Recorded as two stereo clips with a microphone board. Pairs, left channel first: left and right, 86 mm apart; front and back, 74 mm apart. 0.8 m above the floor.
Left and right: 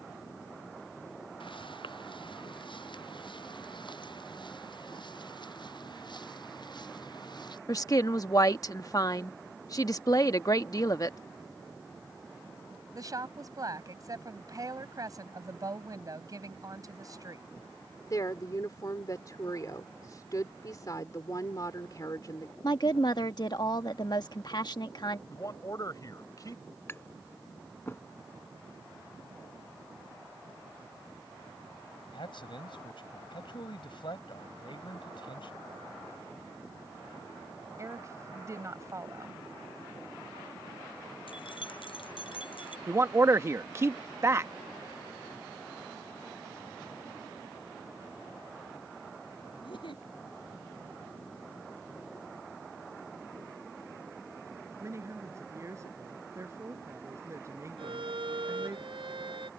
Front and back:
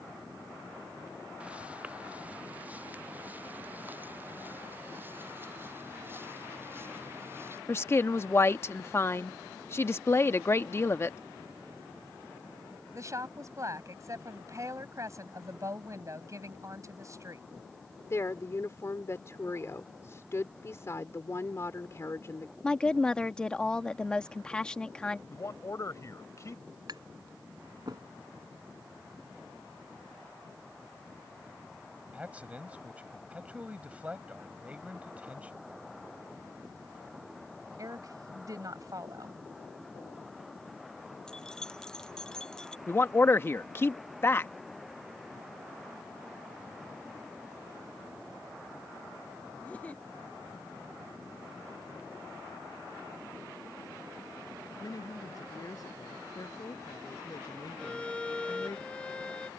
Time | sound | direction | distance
1.4 | footsteps | 105° left | ?
7.7 | a woman speaking | 50° left | ?
12.9 | a woman speaking | 135° right | ?
18.1 | a woman speaking | 50° left | ?
22.6 | a woman speaking | 75° left | ?
25.3 | a man speaking | 45° left | ?
26.9 | tapping | 150° left | ?
32.1 | a man speaking | 105° left | ?
37.8 | a woman speaking | 145° right | ?
41.3 | keys jangling | 80° left | ?
42.9 | a man speaking | 45° right | ?
49.6 | a giggle | 70° left | ?
54.8 | a woman speaking | 35° right | ?
57.8 | a violin | 75° right | ?